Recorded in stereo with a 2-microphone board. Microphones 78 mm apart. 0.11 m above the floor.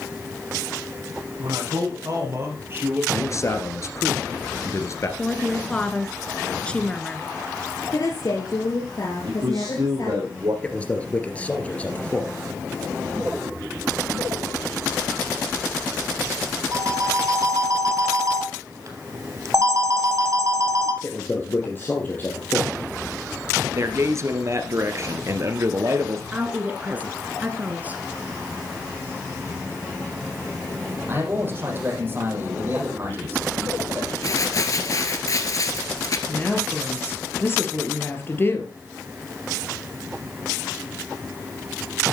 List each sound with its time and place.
1.4 s a man speaking: 50° right (ahead or behind), 4.5 m; by 3.0 s 30° right (ahead or behind), 3 m
3.1 s a man speaking: 45° left (ahead or behind), 1.8 m
5.2 s a woman speaking: 15° left (ahead or behind), 1.5 m
7.9 s a woman speaking: 55° left (ahead or behind), 3 m
9.2 s a man speaking: 60° right (ahead or behind), 4 m
10.6 s a man speaking: 20° left (ahead or behind), 2.5 m
16.7 s a phone ringing: 50° right (ahead or behind), 1.8 m
21.0 s a man speaking: 25° left (ahead or behind), 2.5 m
23.7 s a man speaking: 40° right (ahead or behind), 1.7 m
26.3 s a woman speaking: 20° right (ahead or behind), 1.4 m
31.1 s a man speaking: 30° right (ahead or behind), 6 m
34.2 s crumpling: 50° left (ahead or behind), 1.9 m
36.3 s a woman speaking: 30° left (ahead or behind), 2.5 m